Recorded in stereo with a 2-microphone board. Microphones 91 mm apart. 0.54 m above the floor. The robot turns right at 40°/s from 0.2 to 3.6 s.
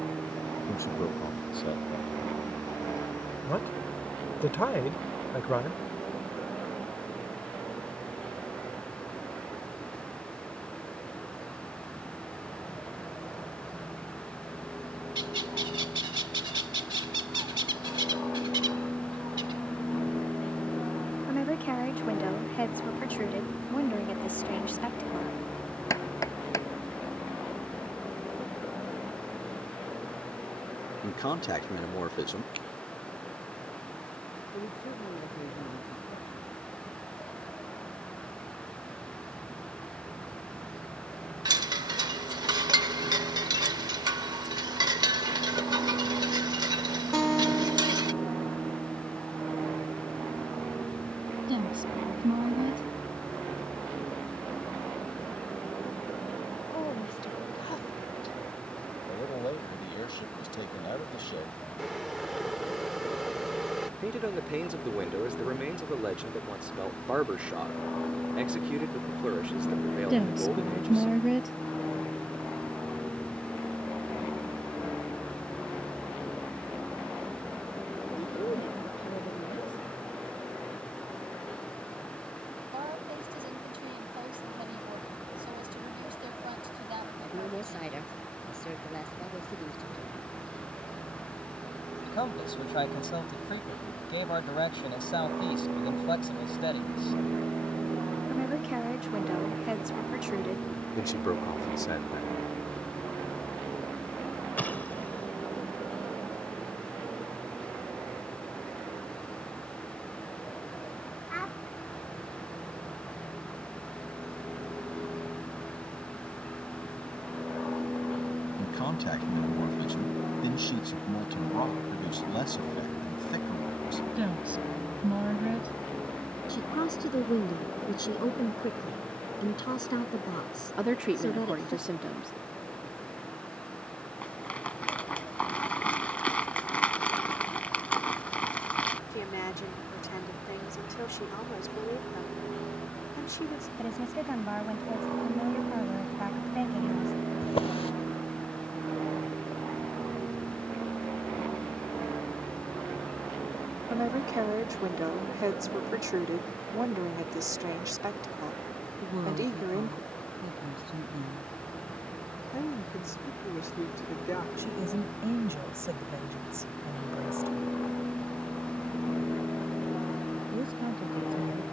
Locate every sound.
0.7 s a man speaking: 25° left; by 2.1 s 85° left
3.5 s a man speaking: 30° left (ahead or behind); by 5.8 s 25° left (ahead or behind)
15.2 s a bird: 55° right (ahead or behind)
21.3 s a woman speaking: 15° left (ahead or behind)
25.9 s knocking: 35° left (ahead or behind)
31.0 s a man speaking: 45° left (ahead or behind)
32.5 s a finger snap: 70° right (ahead or behind)
34.5 s a man speaking: 70° left (ahead or behind)
41.5 s a chime: 50° right (ahead or behind)
47.1 s a guitar: 5° left (ahead or behind)
51.5 s a woman speaking: 60° right (ahead or behind)
56.7 s a woman speaking: 65° left (ahead or behind)
59.1 s a man speaking: 60° left (ahead or behind)
61.8 s boiling: 5° right (ahead or behind)
64.0 s a man speaking: 15° right (ahead or behind)
70.1 s a woman speaking: 5° right (ahead or behind)
78.2 s a woman speaking: 55° left (ahead or behind)
82.7 s a woman speaking: 70° right (ahead or behind)
87.2 s a woman speaking: 10° left (ahead or behind)
92.0 s a man speaking: 65° left (ahead or behind)
98.3 s a woman speaking: 10° right (ahead or behind)
101.0 s a man speaking: 40° left (ahead or behind)
104.6 s an explosion: 20° left (ahead or behind)
111.3 s a child speaking: 10° left (ahead or behind)
118.6 s a man speaking: 55° left (ahead or behind)
124.2 s a woman speaking: 15° right (ahead or behind)
126.5 s a woman speaking: 50° left (ahead or behind)
130.8 s a woman speaking: 10° right (ahead or behind)
134.2 s a rattle: 15° left (ahead or behind)
139.1 s a woman speaking: 35° left (ahead or behind)
143.8 s a woman speaking: centre (ahead or behind)
147.4 s a drawer: 80° left
153.9 s a woman speaking: 40° right (ahead or behind)
159.0 s a woman speaking: 75° right (ahead or behind)
162.5 s a woman speaking: 30° left (ahead or behind)
164.6 s a woman speaking: 30° right (ahead or behind)
170.5 s a woman speaking: 60° right (ahead or behind)